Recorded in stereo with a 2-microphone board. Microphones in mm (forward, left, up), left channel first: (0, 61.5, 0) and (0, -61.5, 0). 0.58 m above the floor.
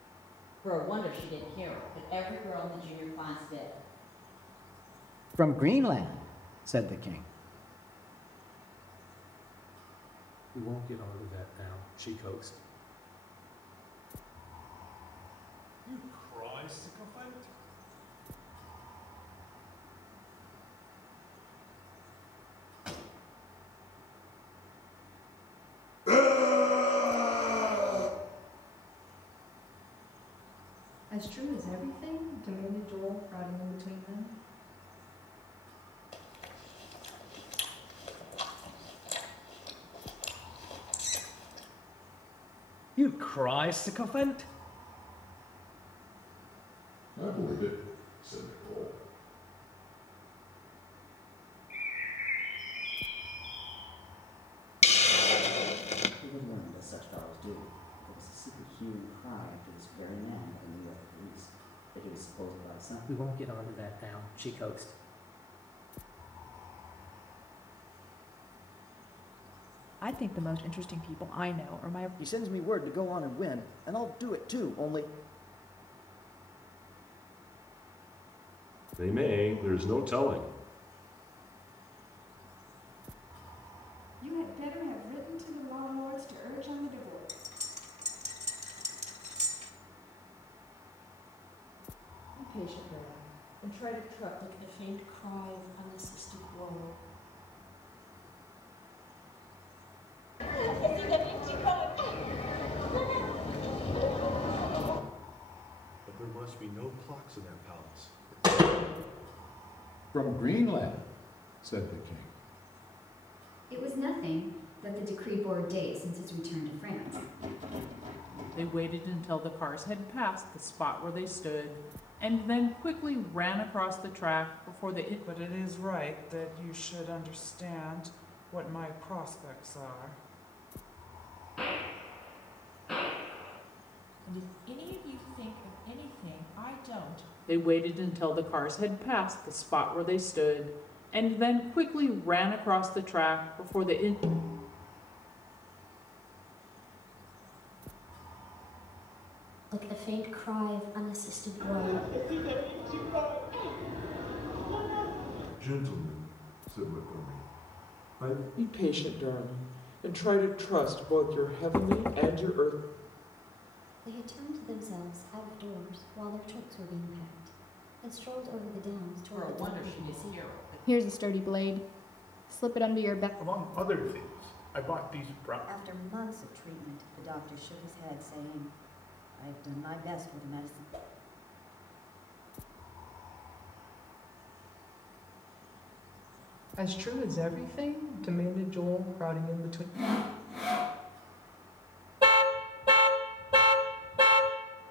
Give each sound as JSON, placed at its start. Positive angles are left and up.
{"t": 0.6, "sound": "a woman speaking", "side_deg": 55, "distance_m": 1.5}
{"t": 5.4, "sound": "a man speaking", "side_deg": -20, "distance_m": 0.6}
{"t": 10.5, "sound": "a man speaking", "side_deg": 30, "distance_m": 1.3}
{"t": 15.9, "sound": "a man speaking", "side_deg": -40, "distance_m": 3.5}
{"t": 22.9, "sound": "a pop", "side_deg": -10, "distance_m": 3.0}
{"t": 26.1, "sound": "a shout", "side_deg": 55, "distance_m": 5.5}
{"t": 31.1, "sound": "a woman speaking", "side_deg": -15, "distance_m": 7.0}
{"t": 36.1, "sound": "chewing", "side_deg": 65, "distance_m": 1.7}
{"t": 43.0, "sound": "a man speaking", "side_deg": 10, "distance_m": 0.6}
{"t": 47.2, "sound": "a man speaking", "side_deg": 40, "distance_m": 7.0}
{"t": 51.7, "sound": "a bird", "side_deg": 80, "distance_m": 3.5}
{"t": 54.8, "sound": "a hiss", "side_deg": 60, "distance_m": 0.6}
{"t": 56.2, "sound": "a man speaking", "side_deg": 50, "distance_m": 7.0}
{"t": 63.1, "sound": "a man speaking", "side_deg": 15, "distance_m": 1.0}
{"t": 70.0, "sound": "a woman speaking", "side_deg": 10, "distance_m": 0.7}
{"t": 72.2, "sound": "a man speaking", "side_deg": 35, "distance_m": 0.7}
{"t": 79.0, "sound": "a man speaking", "side_deg": -10, "distance_m": 1.3}
{"t": 84.2, "sound": "a woman speaking", "side_deg": -75, "distance_m": 4.0}
{"t": 87.3, "sound": "cutlery clinking", "side_deg": -70, "distance_m": 1.4}
{"t": 92.4, "sound": "a woman speaking", "side_deg": 45, "distance_m": 1.9}
{"t": 94.4, "sound": "a woman speaking", "side_deg": 55, "distance_m": 3.5}
{"t": 100.4, "sound": "laughter", "side_deg": 65, "distance_m": 2.0}
{"t": 106.1, "sound": "a man speaking", "side_deg": -10, "distance_m": 2.0}
{"t": 108.4, "sound": "a door slam", "side_deg": -35, "distance_m": 3.5}
{"t": 110.1, "sound": "a man speaking", "side_deg": 35, "distance_m": 1.4}
{"t": 113.7, "sound": "a woman speaking", "side_deg": -20, "distance_m": 6.5}
{"t": 117.0, "sound": "a rattle", "side_deg": -80, "distance_m": 3.5}
{"t": 118.6, "sound": "a woman speaking", "side_deg": 20, "distance_m": 1.0}
{"t": 125.3, "sound": "a woman speaking", "side_deg": 5, "distance_m": 1.8}
{"t": 131.6, "sound": "a gunshot", "side_deg": 0, "distance_m": 7.0}
{"t": 134.3, "sound": "a woman speaking", "side_deg": 40, "distance_m": 3.5}
{"t": 137.5, "sound": "a woman speaking", "side_deg": 25, "distance_m": 0.9}
{"t": 144.2, "sound": "a snare drum", "side_deg": -55, "distance_m": 1.4}
{"t": 149.7, "sound": "a woman speaking", "side_deg": -30, "distance_m": 4.0}
{"t": 151.6, "sound": "laughter", "side_deg": -70, "distance_m": 4.0}
{"t": 155.6, "sound": "a man speaking", "side_deg": -20, "distance_m": 6.0}
{"t": 158.6, "sound": "a woman speaking", "side_deg": 55, "distance_m": 1.6}
{"t": 161.7, "sound": "knocking", "side_deg": 15, "distance_m": 0.5}
{"t": 164.1, "sound": "a woman speaking", "side_deg": -35, "distance_m": 3.0}
{"t": 169.3, "sound": "a woman speaking", "side_deg": 30, "distance_m": 4.0}
{"t": 170.9, "sound": "a woman speaking", "side_deg": 30, "distance_m": 0.8}
{"t": 173.4, "sound": "a man speaking", "side_deg": 15, "distance_m": 2.5}
{"t": 175.7, "sound": "a woman speaking", "side_deg": -35, "distance_m": 1.7}
{"t": 180.9, "sound": "a whoosh", "side_deg": -75, "distance_m": 2.5}
{"t": 186.8, "sound": "a woman speaking", "side_deg": -10, "distance_m": 2.0}
{"t": 189.9, "sound": "sawing", "side_deg": 0, "distance_m": 5.5}
{"t": 192.2, "sound": "an alarm", "side_deg": -45, "distance_m": 1.3}